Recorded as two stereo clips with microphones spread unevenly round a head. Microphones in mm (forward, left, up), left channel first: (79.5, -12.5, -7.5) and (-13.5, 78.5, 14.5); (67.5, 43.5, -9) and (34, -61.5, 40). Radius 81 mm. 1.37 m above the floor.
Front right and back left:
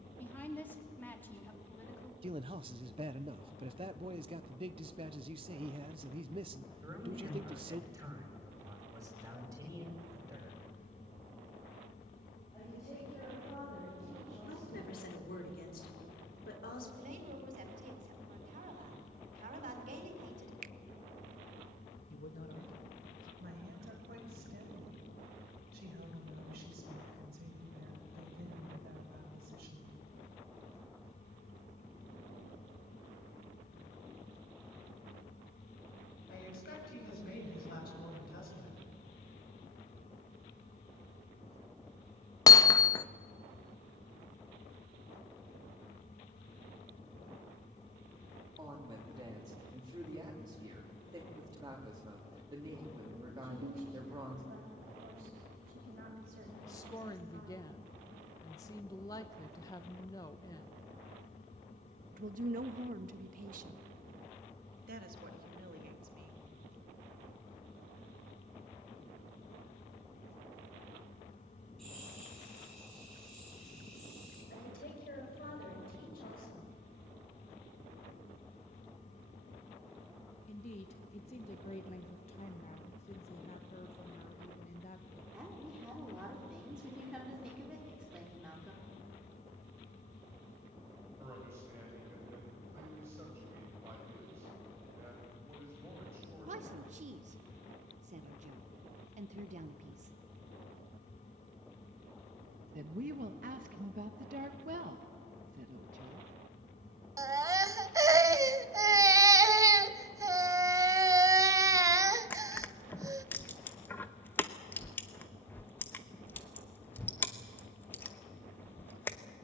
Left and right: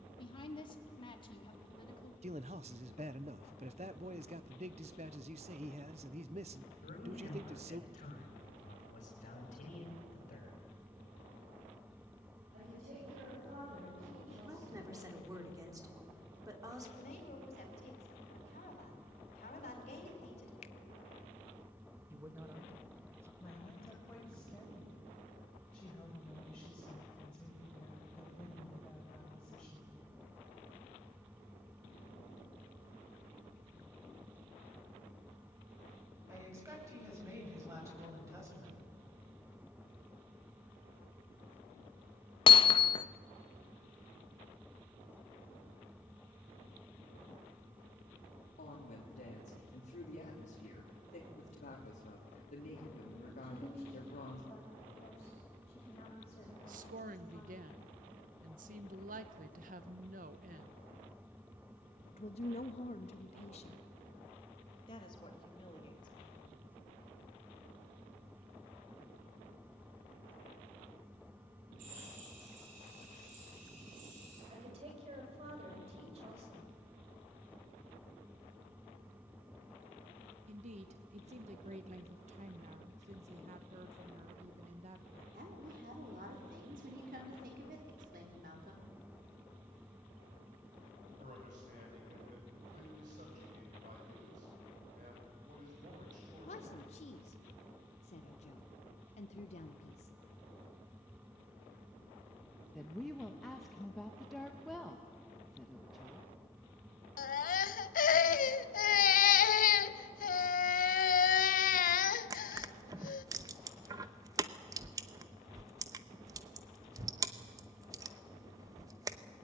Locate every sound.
0.2 s a woman speaking: 30° left, 3.5 m
2.2 s a man speaking: 160° right, 0.7 m
6.8 s a man speaking: 70° left, 4.5 m
12.5 s a woman speaking: 120° right, 10 m
14.4 s a woman speaking: 45° right, 4.5 m
17.0 s a woman speaking: 115° left, 4 m
20.6 s a finger snap: 115° left, 0.6 m
22.1 s a man speaking: 35° right, 2.5 m
23.4 s a woman speaking: 160° left, 5.5 m
36.3 s a woman speaking: 45° right, 10 m
42.5 s hammering: 20° left, 0.7 m
48.6 s a woman speaking: 75° left, 3 m
53.4 s a woman speaking: 145° left, 3 m
56.6 s a woman speaking: 115° right, 1.1 m
62.1 s a woman speaking: 120° left, 1.5 m
64.9 s a woman speaking: 135° left, 2 m
71.8 s a drill: 135° right, 8.5 m
74.5 s a woman speaking: 80° right, 6 m
80.5 s a woman speaking: 100° right, 1.0 m
85.3 s a woman speaking: 140° right, 4.5 m
91.2 s a man speaking: 150° right, 6 m
96.5 s a woman speaking: 105° left, 1.0 m
102.8 s a woman speaking: 170° left, 0.9 m
107.2 s a baby crying: 75° left, 0.7 m
112.3 s crushing: 125° right, 0.7 m